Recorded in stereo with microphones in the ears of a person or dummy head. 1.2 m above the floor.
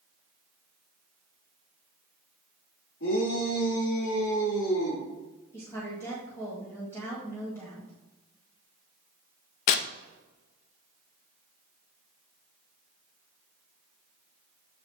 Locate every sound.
3.0 s a shout: 70° left (ahead or behind), 3 m; by 5.0 s 60° left (ahead or behind), 3 m
5.5 s a woman speaking: 15° left (ahead or behind), 2 m
9.7 s tearing paper: 45° left (ahead or behind), 0.5 m